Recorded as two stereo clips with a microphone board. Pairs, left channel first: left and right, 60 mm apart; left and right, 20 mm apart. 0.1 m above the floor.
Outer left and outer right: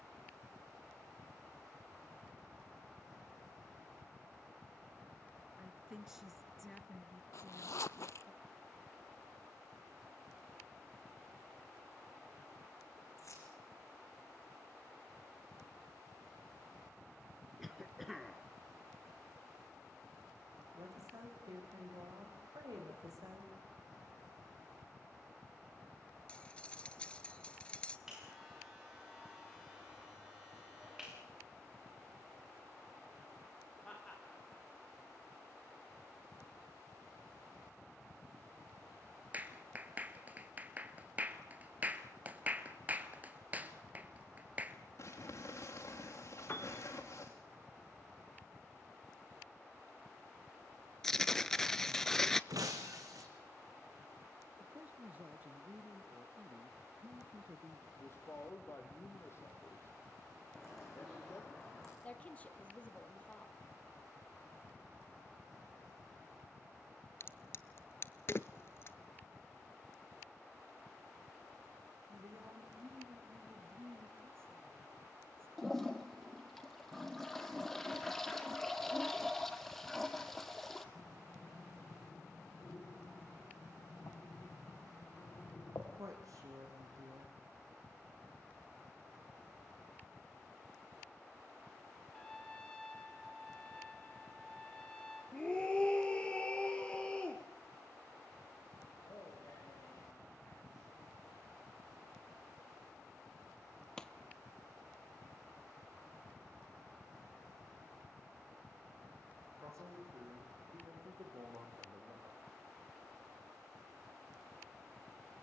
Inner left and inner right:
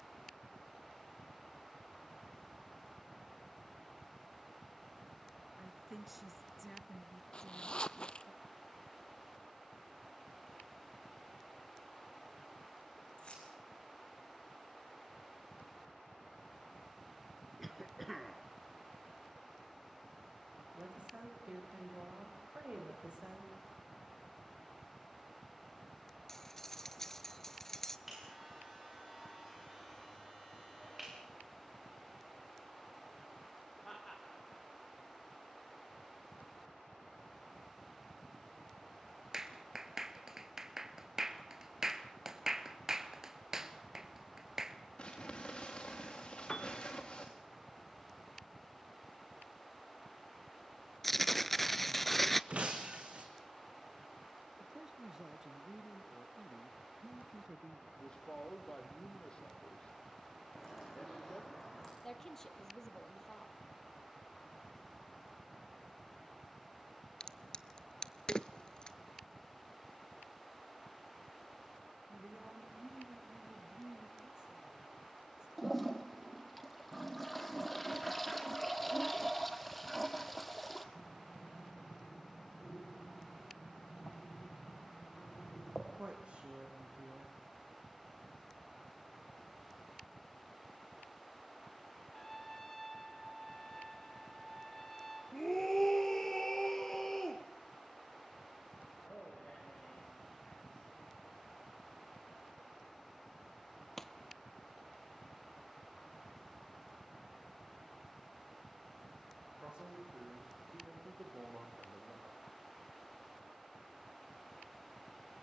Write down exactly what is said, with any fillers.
I think she's definitely dead. Like, uh, Maki-san, you can go on. Hi, Maki-san. The first result in reading or eating comes from taking was followed by numerous others. Yes, Suzette? Their kinship was visible in the fog. And beyond even that vivid blue oxide. Quite sure, my dear. Oh, the head remains much praised. Crossing the clearing, he entered the boma and then the hut.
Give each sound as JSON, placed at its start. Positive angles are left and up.
{"t": 5.6, "sound": "a woman speaking", "side_deg": -20, "distance_m": 1.3}
{"t": 7.3, "sound": "a zipper", "side_deg": 55, "distance_m": 0.5}
{"t": 13.2, "sound": "keys jangling", "side_deg": 60, "distance_m": 5.0}
{"t": 17.6, "sound": "a cough", "side_deg": 0, "distance_m": 1.4}
{"t": 20.7, "sound": "a woman speaking", "side_deg": -70, "distance_m": 8.5}
{"t": 26.3, "sound": "cutlery clinking", "side_deg": 20, "distance_m": 0.9}
{"t": 28.1, "sound": "a buzzer", "side_deg": -10, "distance_m": 8.0}
{"t": 33.9, "sound": "laughter", "side_deg": 15, "distance_m": 9.5}
{"t": 39.3, "sound": "a clap", "side_deg": -25, "distance_m": 1.8}
{"t": 45.0, "sound": "crumpling", "side_deg": 55, "distance_m": 5.5}
{"t": 46.5, "sound": "a piano", "side_deg": 45, "distance_m": 4.0}
{"t": 51.0, "sound": "tearing paper", "side_deg": 10, "distance_m": 0.6}
{"t": 52.5, "sound": "breaking glass", "side_deg": -75, "distance_m": 3.5}
{"t": 54.6, "sound": "a man speaking", "side_deg": -30, "distance_m": 1.4}
{"t": 57.9, "sound": "a man speaking", "side_deg": 45, "distance_m": 4.5}
{"t": 60.5, "sound": "a bird", "side_deg": 5, "distance_m": 9.5}
{"t": 62.0, "sound": "a woman speaking", "side_deg": 25, "distance_m": 2.5}
{"t": 67.2, "sound": "a crack", "side_deg": 45, "distance_m": 0.7}
{"t": 72.1, "sound": "a woman speaking", "side_deg": -45, "distance_m": 6.0}
{"t": 75.6, "sound": "a toilet flushing", "side_deg": 5, "distance_m": 1.9}
{"t": 81.0, "sound": "breathing", "side_deg": 65, "distance_m": 6.0}
{"t": 85.9, "sound": "a woman speaking", "side_deg": -65, "distance_m": 4.0}
{"t": 92.1, "sound": "a trumpet", "side_deg": 10, "distance_m": 4.0}
{"t": 95.3, "sound": "a scream", "side_deg": 15, "distance_m": 2.5}
{"t": 99.0, "sound": "a man speaking", "side_deg": 50, "distance_m": 9.5}
{"t": 104.0, "sound": "a pop", "side_deg": 10, "distance_m": 0.8}
{"t": 109.6, "sound": "a man speaking", "side_deg": -55, "distance_m": 7.5}